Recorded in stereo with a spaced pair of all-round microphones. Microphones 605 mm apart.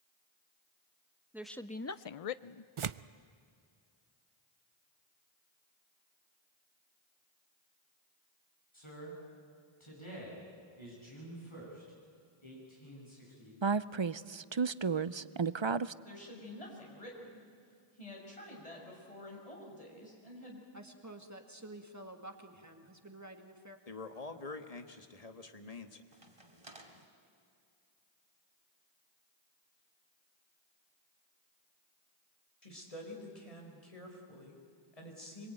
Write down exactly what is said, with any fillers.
There should be nothing written. Sir, today is June first, eighteen sixty. Five priests, two stewards, and a crowd of... There should be nothing written. He had tried that before in old days and had... I suppose that silly fellow Buckingham has been writing a fair... They were all very anxious to have us remain... She studied the canon carefully, and it seemed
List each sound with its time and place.
1.3 s a woman speaking: 5° right (ahead or behind), 1.2 m; by 2.7 s 55° left (ahead or behind), 0.9 m
2.8 s tearing paper: 55° right (ahead or behind), 0.5 m
8.7 s a man speaking: 50° left (ahead or behind), 10 m
13.6 s a woman speaking: 50° right (ahead or behind), 0.6 m
16.0 s a woman speaking: 80° left, 5.5 m
20.7 s a woman speaking: 25° right (ahead or behind), 2 m
23.9 s a man speaking: 85° left, 1.6 m
26.1 s a crack: 60° right (ahead or behind), 2.5 m
32.6 s a woman speaking: 70° left (ahead or behind), 4.5 m